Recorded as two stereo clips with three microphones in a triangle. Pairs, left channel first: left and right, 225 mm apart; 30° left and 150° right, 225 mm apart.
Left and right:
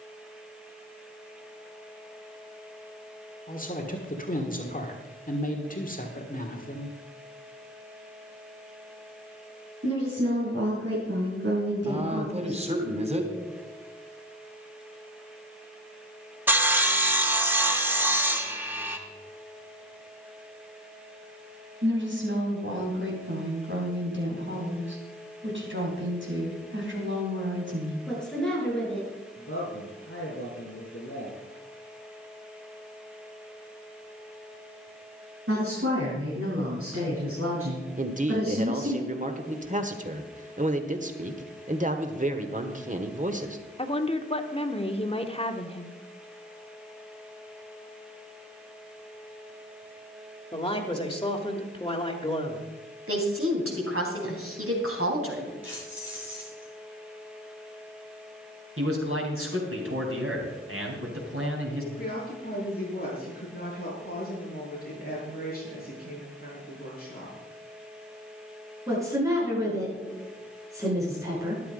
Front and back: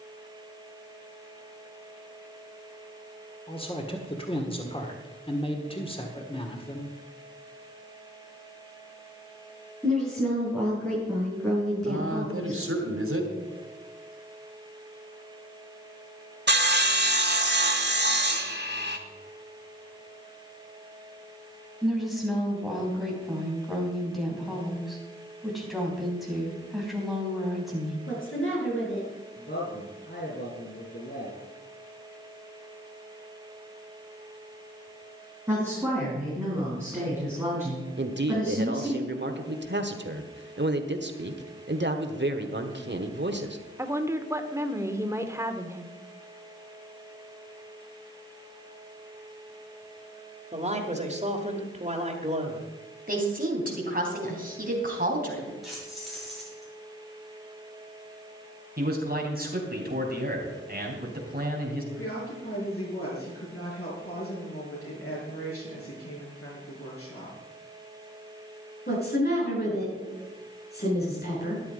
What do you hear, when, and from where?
3.5 s a man speaking: 80° left, 1.6 m
9.8 s a woman speaking: 60° right, 5 m
11.8 s a man speaking: 150° right, 2.5 m
16.5 s sawing: 170° right, 1.4 m
21.8 s a woman speaking: 60° right, 4 m
28.1 s a woman speaking: 5° left, 6.5 m
29.4 s a man speaking: 70° left, 6 m
35.5 s a woman speaking: 70° right, 4.5 m
38.0 s a man speaking: 135° right, 1.3 m
43.8 s a woman speaking: 140° left, 1.0 m
50.5 s a man speaking: 160° left, 1.4 m
53.1 s a woman speaking: 100° right, 3.5 m
55.6 s keys jangling: 60° right, 6 m
58.8 s a man speaking: 105° right, 3.5 m
61.9 s a woman speaking: 40° left, 7.5 m
68.9 s a woman speaking: 15° right, 7 m